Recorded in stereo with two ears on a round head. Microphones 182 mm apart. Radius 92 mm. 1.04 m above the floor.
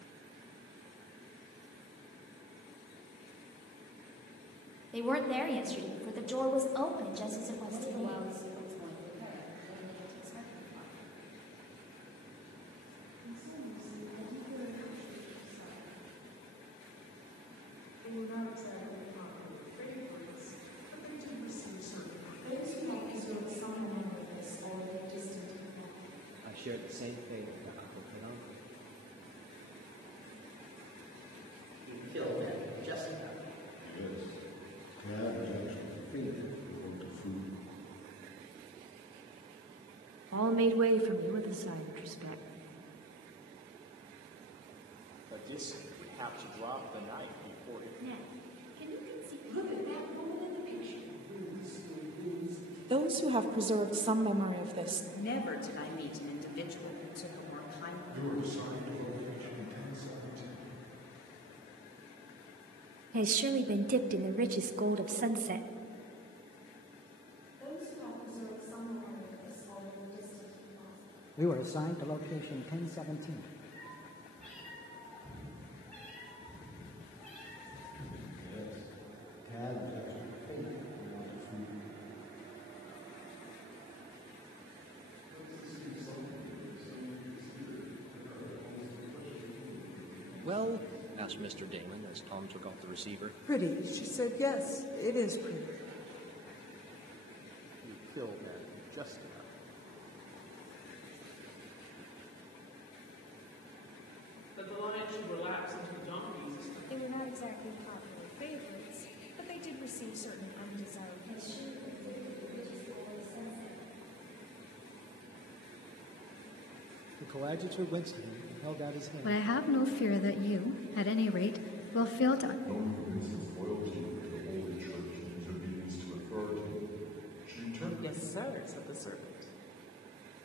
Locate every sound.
4.9 s a woman speaking: centre (ahead or behind), 1.8 m
7.6 s a woman speaking: 25° right (ahead or behind), 2 m
13.2 s a woman speaking: 70° right (ahead or behind), 2 m
18.0 s a woman speaking: 75° left (ahead or behind), 5.5 m
22.4 s a woman speaking: 70° right (ahead or behind), 5.5 m
26.4 s a man speaking: 45° right (ahead or behind), 0.7 m
31.9 s a man speaking: 60° right (ahead or behind), 4 m
33.8 s a man speaking: 70° left (ahead or behind), 2 m
40.3 s a woman speaking: 80° right, 1.0 m
45.3 s a man speaking: 20° right (ahead or behind), 1.4 m
48.0 s a woman speaking: 65° right (ahead or behind), 1.6 m
49.5 s a woman speaking: 75° right (ahead or behind), 3.5 m
51.1 s a man speaking: 55° right (ahead or behind), 4.5 m
52.9 s a woman speaking: 25° right (ahead or behind), 0.9 m
55.1 s a woman speaking: 50° left (ahead or behind), 1.7 m
58.1 s a man speaking: 80° right, 4 m
63.1 s a woman speaking: 45° right (ahead or behind), 0.8 m
67.6 s a woman speaking: 5° left (ahead or behind), 6 m
71.4 s a man speaking: 15° left (ahead or behind), 0.5 m
73.7 s a cat meowing: 5° left (ahead or behind), 3.5 m
78.4 s a man speaking: 15° left (ahead or behind), 3.5 m
85.3 s a man speaking: 5° right (ahead or behind), 5.5 m
90.4 s a man speaking: 30° right (ahead or behind), 0.5 m
93.5 s a woman speaking: 15° left (ahead or behind), 0.8 m
97.8 s a man speaking: 20° right (ahead or behind), 0.8 m
104.6 s a woman speaking: 30° left (ahead or behind), 3 m
106.9 s a woman speaking: 35° left (ahead or behind), 1.2 m
111.3 s a woman speaking: 45° right (ahead or behind), 6 m
117.2 s a man speaking: 20° right (ahead or behind), 0.6 m
119.2 s a woman speaking: 65° left (ahead or behind), 0.8 m
122.7 s a man speaking: 10° right (ahead or behind), 3.5 m
128.0 s a woman speaking: 20° left (ahead or behind), 1.1 m